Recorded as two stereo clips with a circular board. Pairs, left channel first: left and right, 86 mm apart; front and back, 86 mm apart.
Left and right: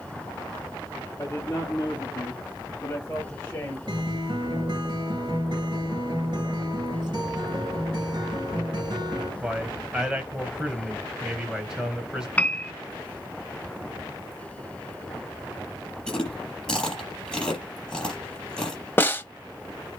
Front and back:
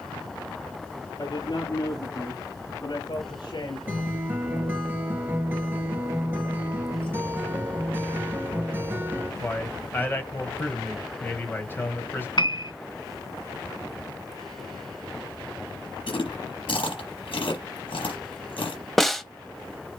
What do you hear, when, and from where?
1.2 s a man speaking: 40° left, 6.5 m; by 3.8 s 25° left, 5.5 m
3.9 s a guitar: 115° right, 3 m
9.4 s a man speaking: 20° right, 1.6 m
12.4 s a piano: 20° left, 0.7 m
16.1 s chewing: 10° left, 5 m
19.0 s a snare drum: 85° left, 0.7 m